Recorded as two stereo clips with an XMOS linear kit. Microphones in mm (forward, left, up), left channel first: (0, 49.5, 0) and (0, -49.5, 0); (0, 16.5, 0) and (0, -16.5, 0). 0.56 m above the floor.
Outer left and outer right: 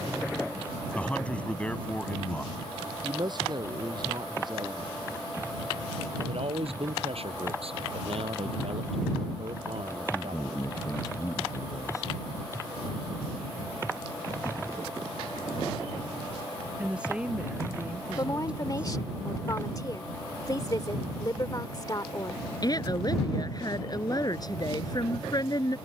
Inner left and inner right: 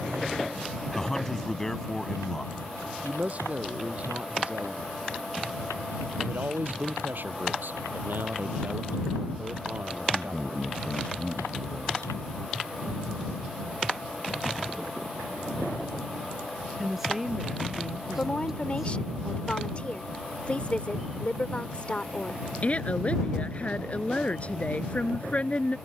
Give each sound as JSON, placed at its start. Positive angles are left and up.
{"t": 0.9, "sound": "a man speaking", "side_deg": 15}
{"t": 3.0, "sound": "a woman speaking", "side_deg": -45}
{"t": 6.2, "sound": "a man speaking", "side_deg": -75}
{"t": 10.1, "sound": "a man speaking", "side_deg": 30}
{"t": 16.8, "sound": "a woman speaking", "side_deg": -10}
{"t": 18.2, "sound": "a woman speaking", "side_deg": 40}
{"t": 22.6, "sound": "a woman speaking", "side_deg": 40}